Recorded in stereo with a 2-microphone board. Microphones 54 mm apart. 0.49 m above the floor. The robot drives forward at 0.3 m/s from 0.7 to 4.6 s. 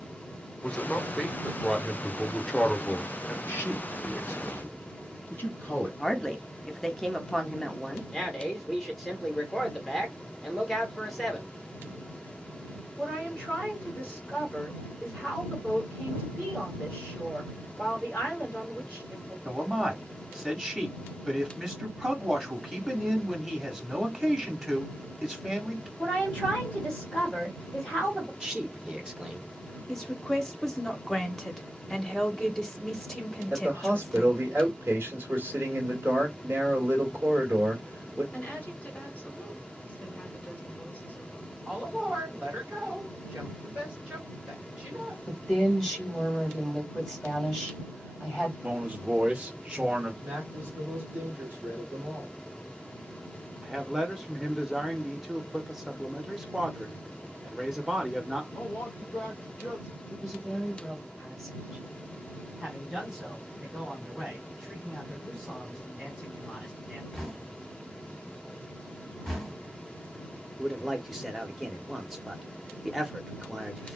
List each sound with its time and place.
0.6 s a man speaking: 10° left (ahead or behind), 1.2 m; by 3.4 s 15° left (ahead or behind), 0.7 m
3.5 s a man speaking: 45° left (ahead or behind), 1.8 m; by 5.9 s 40° left (ahead or behind), 2.0 m
6.0 s a woman speaking: 10° left (ahead or behind), 0.7 m
8.1 s a man speaking: centre (ahead or behind), 1.2 m
13.0 s a woman speaking: 30° left (ahead or behind), 2 m
19.4 s a man speaking: 10° right (ahead or behind), 0.9 m
26.0 s a woman speaking: 10° left (ahead or behind), 2 m
28.4 s a man speaking: 15° right (ahead or behind), 0.8 m
29.9 s a woman speaking: 10° left (ahead or behind), 0.7 m
33.5 s a man speaking: 40° right (ahead or behind), 1.5 m
38.3 s a woman speaking: 25° left (ahead or behind), 2.5 m
41.6 s a woman speaking: 20° right (ahead or behind), 1.7 m
45.3 s a woman speaking: 10° left (ahead or behind), 2 m
48.6 s a man speaking: 20° right (ahead or behind), 0.9 m
50.2 s a man speaking: 25° right (ahead or behind), 1.5 m
53.6 s a man speaking: 5° right (ahead or behind), 0.7 m
58.5 s a man speaking: 40° left (ahead or behind), 1.9 m
60.1 s a woman speaking: 5° left (ahead or behind), 2 m
62.6 s a man speaking: 10° right (ahead or behind), 2 m
67.1 s knocking: 10° left (ahead or behind), 2.5 m
70.6 s a man speaking: 5° right (ahead or behind), 0.7 m